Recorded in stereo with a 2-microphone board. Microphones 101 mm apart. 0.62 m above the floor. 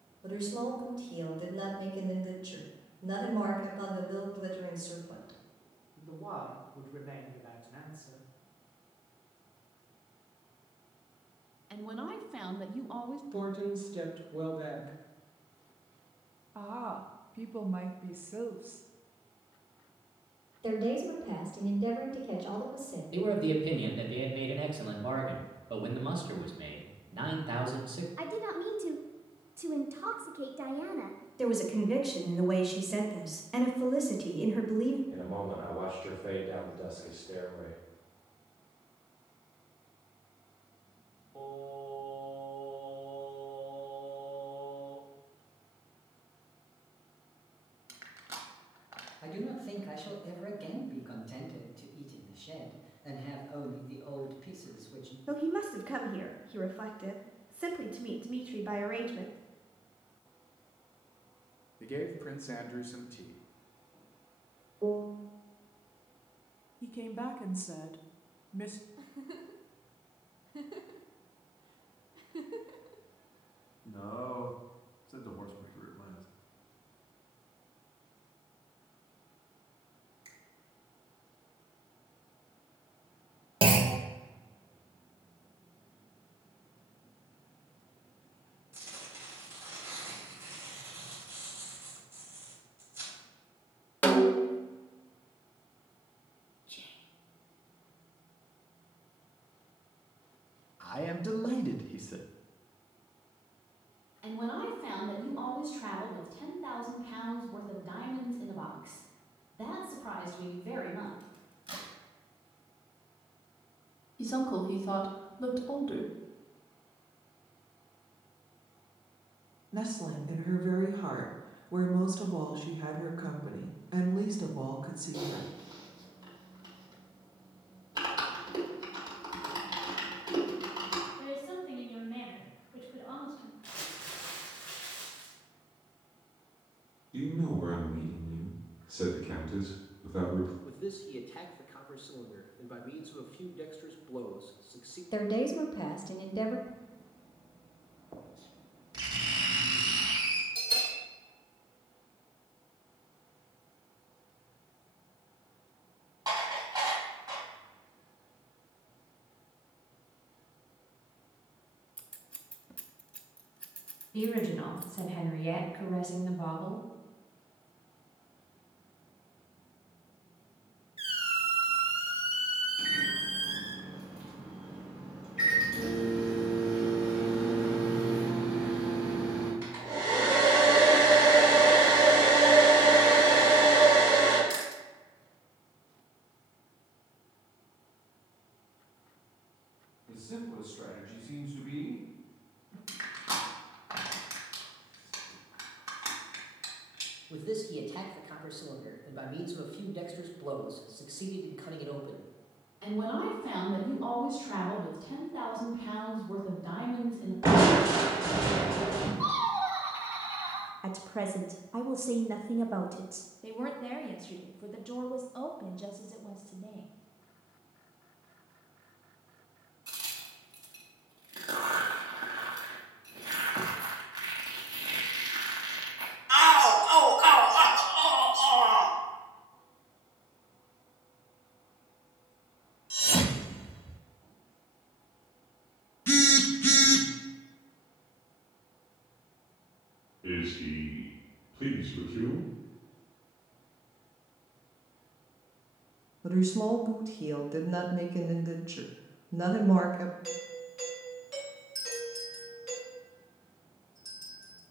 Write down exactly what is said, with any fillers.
But her small coat heel did not make an indenture, not a mark upon the little glittering circlet. The why would remain without an answer. And when I found that you always... Thornton stepped well back. Ah, people might be sylphs. Their days were passed in endeavoring to catch all that was said. They were of the opinion that they had made an excellent bargain, but when the muster was made, nine thousand six... I did not mean to... to intoxicate Diana. There was a conviction in the way she said this, and a felicity in her belief. In a moment, I watched her fade down the dusky stairway. I do not think I shall ever again be contented to eat in the shed, and have only the old pieces which... Though he must have come here, he reflected, simply to meet Dmitri by arrangement. They gave Prince Andrew some tea. He came back and said, Miss... No, said the horseman through her mind. I am delighted, he said. And when I found that you always traveled with ten thousand pounds worth of diamonds in a box, that surprised me very much. His uncle, he thought, looked older. Nestling in her very heart, where most of all she had her company, and least of all could see her. You know where I'm meeting you, said the Countess, without reply. With this he attacked the copper cylinder, and by means of a few dexterous blows, succeeded. Their days were passed in endeavor... The original, said Henriette, caressing the bauble. The simplest strategy seems to be With this, he attacked the copper cylinder, and by means of a few dexterous blows, succeeded in cutting it open. And when I found that you always traveled with ten thousand pounds worth of diamonds in... At present, I will say nothing about it. They weren't there yesterday, for the door was open just as it was today. Is he pleased with you? But her small boot heel did not make an indenture, not a mark up.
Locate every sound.
0.2 s a woman speaking: 45° right (ahead or behind), 2 m
6.0 s a man speaking: 20° right (ahead or behind), 1.7 m
11.7 s a woman speaking: 5° right (ahead or behind), 0.6 m
13.3 s a woman speaking: 50° right (ahead or behind), 1.4 m
16.6 s a woman speaking: 20° right (ahead or behind), 0.5 m
20.6 s a woman speaking: 55° right (ahead or behind), 1.8 m
23.1 s a man speaking: 50° right (ahead or behind), 1.2 m
28.2 s a woman speaking: 25° right (ahead or behind), 0.6 m
31.4 s a woman speaking: centre (ahead or behind), 1.0 m
35.1 s a man speaking: 15° right (ahead or behind), 2 m
41.4 s singing: 30° right (ahead or behind), 1.4 m
47.9 s crushing: 30° right (ahead or behind), 1.0 m
49.2 s a man speaking: centre (ahead or behind), 2.5 m
55.3 s a woman speaking: 15° right (ahead or behind), 0.8 m
61.8 s a man speaking: 25° left (ahead or behind), 0.7 m
64.8 s a piano: 30° right (ahead or behind), 0.6 m
66.8 s a woman speaking: 20° left (ahead or behind), 0.5 m
69.0 s a giggle: 45° right (ahead or behind), 0.5 m
73.8 s a man speaking: 50° left (ahead or behind), 0.9 m
80.2 s a finger snap: 65° right (ahead or behind), 1.4 m
83.6 s a clunk: 60° right (ahead or behind), 0.7 m
88.7 s tearing paper: 25° right (ahead or behind), 1.4 m
94.0 s a snare drum: 20° left (ahead or behind), 0.6 m
96.7 s whispering: 15° left (ahead or behind), 0.7 m
100.8 s a man speaking: 15° left (ahead or behind), 0.5 m
104.2 s a woman speaking: 20° right (ahead or behind), 2.0 m
111.2 s a crack: 50° right (ahead or behind), 2 m
114.2 s a woman speaking: 40° left (ahead or behind), 1.0 m
119.7 s a woman speaking: 45° right (ahead or behind), 1.2 m
125.1 s typing on a keyboard: 45° right (ahead or behind), 1.6 m
131.2 s a woman speaking: 5° left (ahead or behind), 2.5 m
133.6 s crumpling: 10° left (ahead or behind), 2.5 m
137.1 s a man speaking: 40° right (ahead or behind), 1.7 m
140.6 s a man speaking: 15° left (ahead or behind), 0.9 m
145.1 s a woman speaking: 45° left (ahead or behind), 0.7 m
146.7 s writing: 45° right (ahead or behind), 1.2 m
150.6 s a bell: 50° right (ahead or behind), 2 m
156.3 s dishes clattering: 40° right (ahead or behind), 2.5 m
162.0 s scissors: 10° left (ahead or behind), 0.6 m
164.1 s a woman speaking: 10° left (ahead or behind), 2 m
171.0 s a squeak: 70° right (ahead or behind), 0.9 m
172.8 s a microwave: 10° right (ahead or behind), 2.5 m
179.6 s a hair dryer: 25° right (ahead or behind), 3 m
184.5 s chewing: 40° right (ahead or behind), 1.4 m
190.1 s a man speaking: 20° right (ahead or behind), 2.5 m
192.9 s crushing: 30° right (ahead or behind), 1.7 m
197.3 s a man speaking: 45° right (ahead or behind), 1.2 m
202.8 s a woman speaking: 30° right (ahead or behind), 2.5 m
207.4 s crushing: 30° right (ahead or behind), 2.5 m
209.2 s laughter: 25° right (ahead or behind), 1.2 m
210.8 s a woman speaking: 25° right (ahead or behind), 0.6 m
213.4 s a woman speaking: 10° left (ahead or behind), 0.6 m
219.9 s a crack: 40° right (ahead or behind), 0.9 m
226.3 s a shout: 30° right (ahead or behind), 1.3 m
232.9 s a thud: 60° left (ahead or behind), 0.7 m
236.1 s a phone buzzing: 20° left (ahead or behind), 0.7 m
240.2 s a man speaking: 40° right (ahead or behind), 1.9 m
246.2 s a woman speaking: 30° right (ahead or behind), 0.6 m
250.2 s a doorbell: centre (ahead or behind), 3 m
251.8 s a doorbell: 35° right (ahead or behind), 1.9 m